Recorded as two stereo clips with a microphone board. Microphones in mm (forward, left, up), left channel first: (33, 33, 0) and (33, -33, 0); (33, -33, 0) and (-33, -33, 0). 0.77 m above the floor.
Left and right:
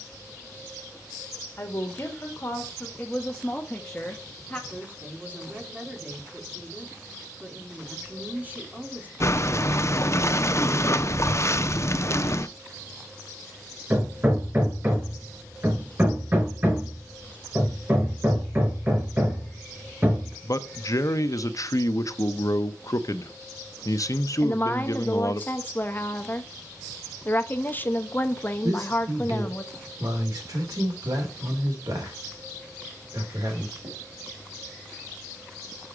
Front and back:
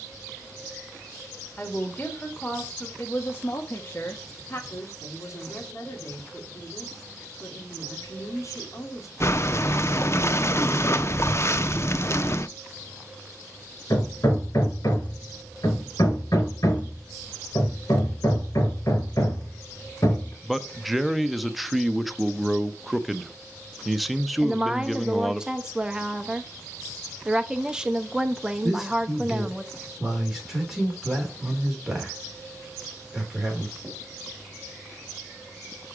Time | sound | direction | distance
1.6 | a woman speaking | 50° left | 1.6 m
3.0 | a woman speaking | 20° left | 1.1 m
4.7 | a woman speaking | 30° right | 2.5 m
9.2 | breathing | 45° left | 0.6 m
13.9 | hammering | 30° right | 3.5 m
20.4 | a man speaking | 90° left | 0.7 m
24.4 | a woman speaking | 115° left | 0.8 m
28.6 | a man speaking | 95° right | 3 m
33.8 | writing | 100° right | 3.5 m